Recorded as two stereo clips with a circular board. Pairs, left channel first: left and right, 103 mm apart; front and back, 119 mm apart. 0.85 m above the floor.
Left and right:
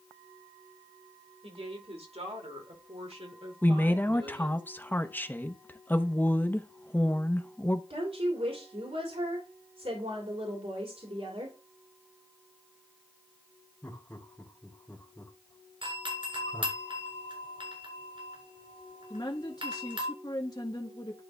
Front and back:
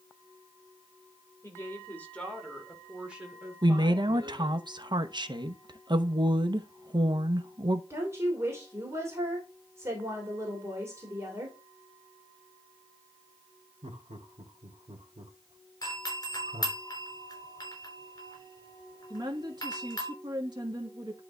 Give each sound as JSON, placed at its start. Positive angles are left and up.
{"t": 1.4, "sound": "a woman speaking", "azimuth_deg": -65, "distance_m": 2.5}
{"t": 3.6, "sound": "a woman speaking", "azimuth_deg": 155, "distance_m": 0.8}
{"t": 7.9, "sound": "a woman speaking", "azimuth_deg": -115, "distance_m": 3.0}
{"t": 13.8, "sound": "laughter", "azimuth_deg": 165, "distance_m": 1.8}
{"t": 15.8, "sound": "a doorbell", "azimuth_deg": -60, "distance_m": 3.5}
{"t": 19.1, "sound": "a woman speaking", "azimuth_deg": 135, "distance_m": 1.4}